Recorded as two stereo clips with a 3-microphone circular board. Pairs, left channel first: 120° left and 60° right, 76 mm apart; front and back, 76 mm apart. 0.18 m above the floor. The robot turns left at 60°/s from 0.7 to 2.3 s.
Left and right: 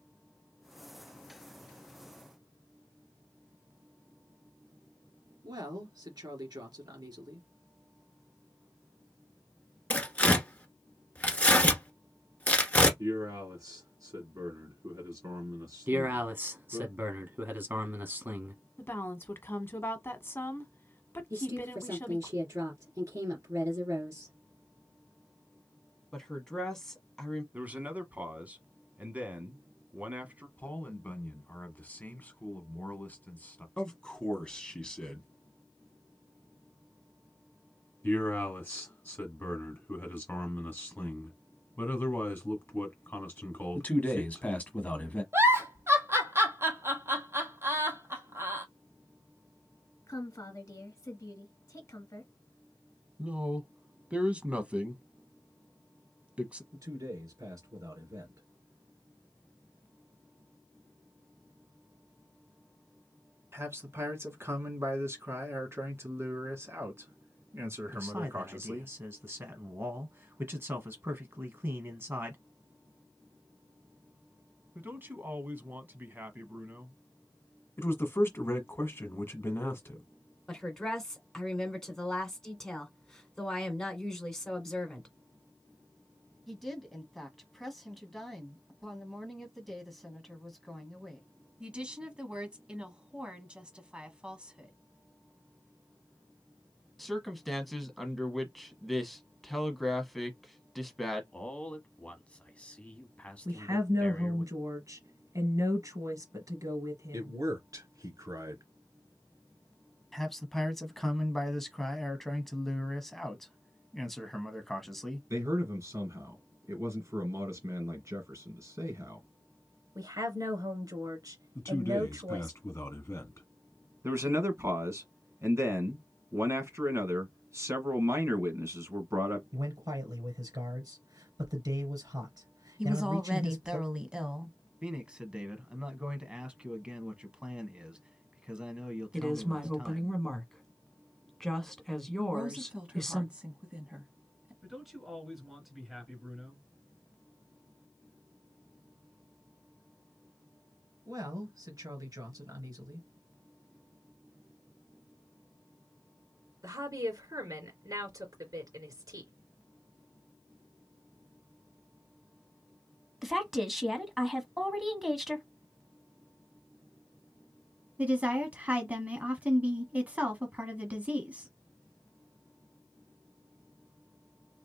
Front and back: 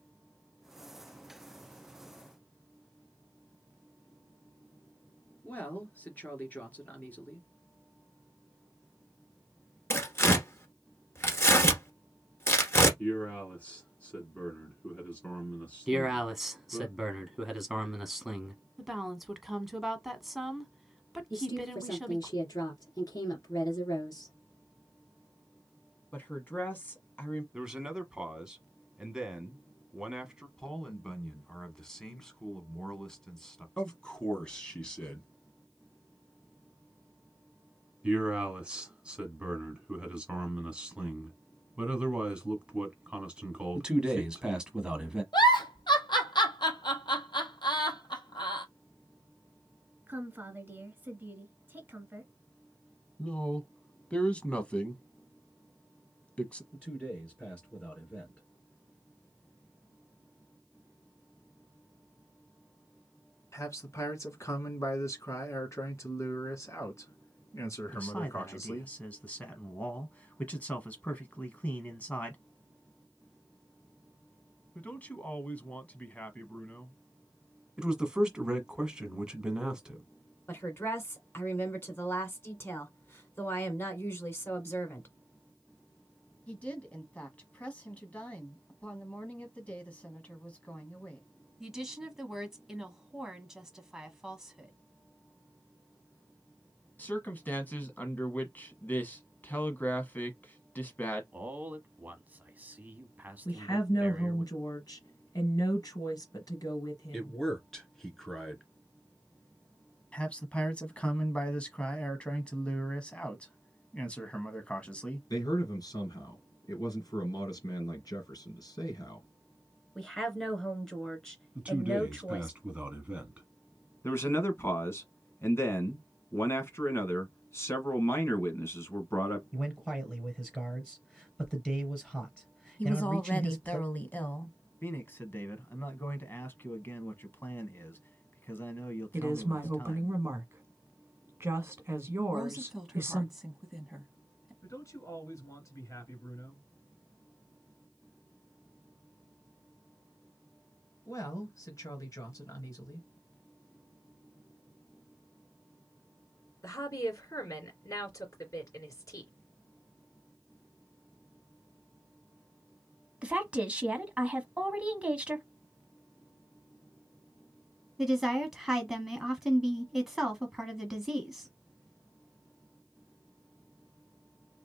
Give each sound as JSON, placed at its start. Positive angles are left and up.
{"t": 5.4, "sound": "a woman speaking", "azimuth_deg": -65, "distance_m": 2.5}
{"t": 9.9, "sound": "tearing paper", "azimuth_deg": 50, "distance_m": 1.3}
{"t": 13.0, "sound": "a man speaking", "azimuth_deg": -70, "distance_m": 2.5}
{"t": 15.9, "sound": "a man speaking", "azimuth_deg": -95, "distance_m": 1.2}
{"t": 18.8, "sound": "a woman speaking", "azimuth_deg": 95, "distance_m": 1.1}
{"t": 21.3, "sound": "a woman speaking", "azimuth_deg": -30, "distance_m": 2.0}
{"t": 26.1, "sound": "a woman speaking", "azimuth_deg": 40, "distance_m": 1.1}
{"t": 27.5, "sound": "a man speaking", "azimuth_deg": -110, "distance_m": 1.3}
{"t": 30.6, "sound": "a man speaking", "azimuth_deg": 75, "distance_m": 1.3}
{"t": 33.8, "sound": "a man speaking", "azimuth_deg": 60, "distance_m": 1.2}
{"t": 38.0, "sound": "a man speaking", "azimuth_deg": 125, "distance_m": 1.6}
{"t": 43.8, "sound": "a man speaking", "azimuth_deg": 125, "distance_m": 1.1}
{"t": 45.3, "sound": "a giggle", "azimuth_deg": -5, "distance_m": 1.3}
{"t": 50.1, "sound": "a woman speaking", "azimuth_deg": 130, "distance_m": 1.3}
{"t": 53.2, "sound": "a man speaking", "azimuth_deg": -35, "distance_m": 1.0}
{"t": 56.7, "sound": "a man speaking", "azimuth_deg": -75, "distance_m": 2.5}
{"t": 63.5, "sound": "a man speaking", "azimuth_deg": -25, "distance_m": 2.0}
{"t": 67.9, "sound": "a man speaking", "azimuth_deg": -50, "distance_m": 1.1}
{"t": 74.8, "sound": "a man speaking", "azimuth_deg": -45, "distance_m": 1.1}
{"t": 77.8, "sound": "a man speaking", "azimuth_deg": 110, "distance_m": 1.3}
{"t": 80.5, "sound": "a woman speaking", "azimuth_deg": 40, "distance_m": 2.0}
{"t": 86.5, "sound": "a woman speaking", "azimuth_deg": 35, "distance_m": 1.6}
{"t": 91.6, "sound": "a woman speaking", "azimuth_deg": -110, "distance_m": 1.3}
{"t": 97.0, "sound": "a man speaking", "azimuth_deg": 30, "distance_m": 1.2}
{"t": 101.3, "sound": "a man speaking", "azimuth_deg": 165, "distance_m": 1.0}
{"t": 103.5, "sound": "a woman speaking", "azimuth_deg": -25, "distance_m": 2.5}
{"t": 107.1, "sound": "a man speaking", "azimuth_deg": -85, "distance_m": 2.5}
{"t": 110.1, "sound": "a man speaking", "azimuth_deg": 40, "distance_m": 1.0}
{"t": 115.3, "sound": "a man speaking", "azimuth_deg": -20, "distance_m": 2.5}
{"t": 120.0, "sound": "a woman speaking", "azimuth_deg": -80, "distance_m": 2.5}
{"t": 121.5, "sound": "a man speaking", "azimuth_deg": 120, "distance_m": 1.4}
{"t": 124.0, "sound": "a man speaking", "azimuth_deg": -35, "distance_m": 1.5}
{"t": 129.5, "sound": "a man speaking", "azimuth_deg": -80, "distance_m": 3.0}
{"t": 132.8, "sound": "a woman speaking", "azimuth_deg": -5, "distance_m": 1.0}
{"t": 134.8, "sound": "a man speaking", "azimuth_deg": 0, "distance_m": 1.0}
{"t": 139.1, "sound": "a woman speaking", "azimuth_deg": -160, "distance_m": 1.3}
{"t": 142.3, "sound": "a woman speaking", "azimuth_deg": -100, "distance_m": 1.2}
{"t": 144.6, "sound": "a man speaking", "azimuth_deg": 25, "distance_m": 2.0}
{"t": 151.1, "sound": "a woman speaking", "azimuth_deg": -35, "distance_m": 3.0}
{"t": 156.6, "sound": "a woman speaking", "azimuth_deg": -40, "distance_m": 3.0}
{"t": 163.2, "sound": "a woman speaking", "azimuth_deg": -145, "distance_m": 1.1}
{"t": 168.0, "sound": "a woman speaking", "azimuth_deg": -100, "distance_m": 1.2}